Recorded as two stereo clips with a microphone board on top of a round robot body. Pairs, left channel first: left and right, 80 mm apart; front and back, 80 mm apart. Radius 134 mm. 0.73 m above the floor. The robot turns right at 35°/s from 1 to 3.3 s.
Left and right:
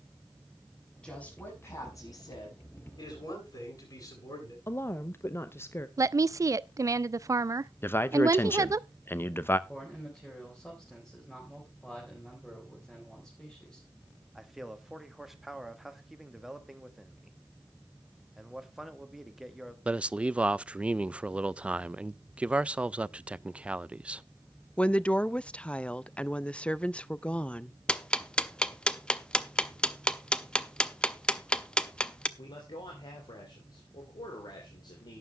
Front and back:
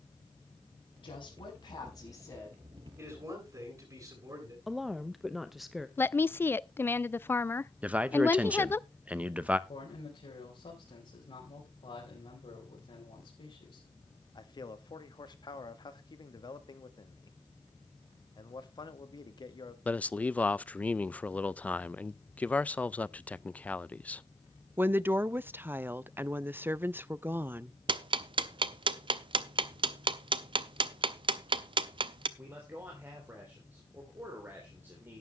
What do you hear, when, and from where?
1.0 s a woman speaking: 10° left, 6.5 m; by 2.6 s 65° left, 6.5 m
3.0 s a man speaking: 120° left, 8.5 m; by 4.6 s 130° left, 8.5 m
4.7 s a woman speaking: 95° left, 1.0 m
6.0 s a woman speaking: 55° right, 0.5 m
7.8 s a man speaking: 120° left, 1.0 m
9.7 s a man speaking: 5° left, 4 m
14.3 s a man speaking: 5° right, 1.8 m
19.9 s a man speaking: 40° right, 0.5 m
24.8 s a woman speaking: 150° left, 0.6 m
27.9 s ticking: 165° left, 0.6 m
32.4 s a man speaking: 115° left, 3.5 m